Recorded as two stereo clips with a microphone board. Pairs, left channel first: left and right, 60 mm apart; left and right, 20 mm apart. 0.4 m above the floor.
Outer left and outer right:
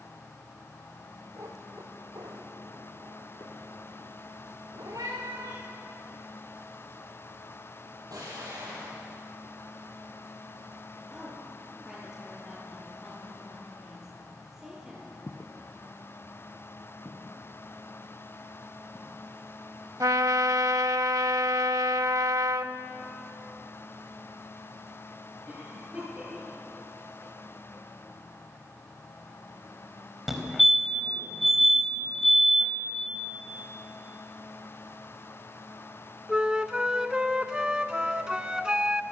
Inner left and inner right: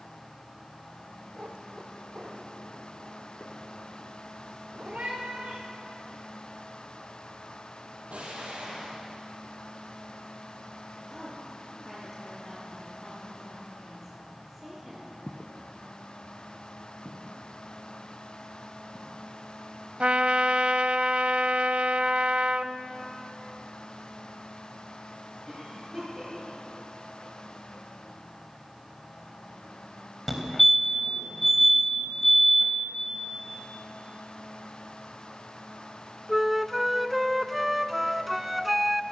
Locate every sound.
1.4 s a cat meowing: 65° right (ahead or behind), 3.5 m; by 6.2 s 80° right, 6.5 m
8.1 s an explosion: 85° right, 8.5 m
11.1 s a woman speaking: 10° right (ahead or behind), 8.5 m
15.3 s footsteps: 65° left (ahead or behind), 1.6 m; by 19.1 s 35° left (ahead or behind), 7 m
20.0 s a trumpet: 75° right (ahead or behind), 0.8 m
25.5 s a cough: 20° right (ahead or behind), 9.5 m
30.3 s a fire alarm: centre (ahead or behind), 3.5 m
36.3 s a flute: 15° right (ahead or behind), 0.7 m